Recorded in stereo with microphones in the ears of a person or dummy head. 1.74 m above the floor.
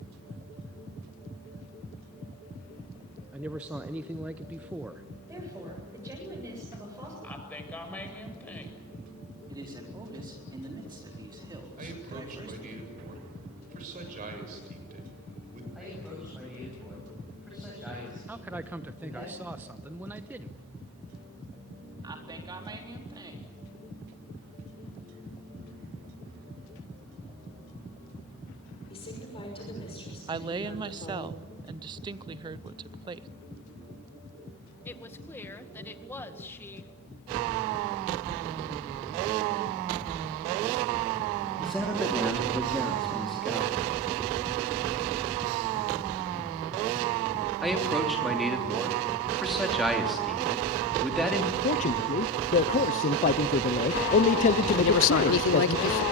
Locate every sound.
3.3 s a man speaking: 5° right (ahead or behind), 0.7 m
5.3 s a woman speaking: 20° right (ahead or behind), 7.5 m
7.2 s a woman speaking: 10° left (ahead or behind), 7 m
9.5 s a man speaking: 15° right (ahead or behind), 4.5 m
11.8 s a man speaking: 50° right (ahead or behind), 7.5 m
15.8 s a man speaking: centre (ahead or behind), 9 m
18.3 s a man speaking: 5° right (ahead or behind), 1.1 m
22.0 s a woman speaking: 20° right (ahead or behind), 4 m
28.9 s a woman speaking: 30° left (ahead or behind), 6 m
30.3 s a woman speaking: 30° right (ahead or behind), 0.7 m
34.9 s a woman speaking: 10° left (ahead or behind), 2 m
41.6 s a man speaking: centre (ahead or behind), 2.5 m
47.6 s a man speaking: 5° left (ahead or behind), 3 m
51.6 s a man speaking: 40° left (ahead or behind), 0.8 m
54.8 s a man speaking: 70° left (ahead or behind), 0.7 m